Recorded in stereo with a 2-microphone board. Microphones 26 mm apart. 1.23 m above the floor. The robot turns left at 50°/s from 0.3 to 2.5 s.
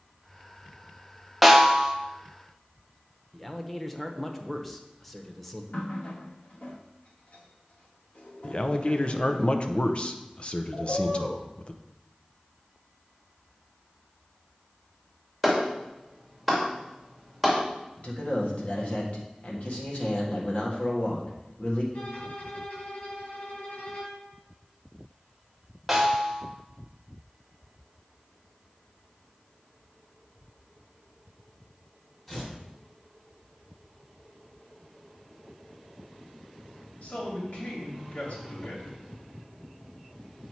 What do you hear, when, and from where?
1.4 s a snare drum: 5° right (ahead or behind), 0.7 m; by 2.0 s 25° right (ahead or behind), 0.7 m
3.3 s a man speaking: 10° left (ahead or behind), 0.8 m
5.7 s a running tap: 60° left (ahead or behind), 1.0 m
8.4 s a man speaking: 40° left (ahead or behind), 0.6 m
10.7 s a bird: 35° left (ahead or behind), 1.4 m
15.4 s a clap: 5° left (ahead or behind), 2 m
18.0 s a man speaking: 55° left (ahead or behind), 1.8 m
21.9 s a violin: 65° left (ahead or behind), 2 m
25.9 s a snare drum: 5° right (ahead or behind), 1.3 m
32.3 s tearing paper: 15° left (ahead or behind), 3.5 m
37.0 s a man speaking: 75° left (ahead or behind), 3 m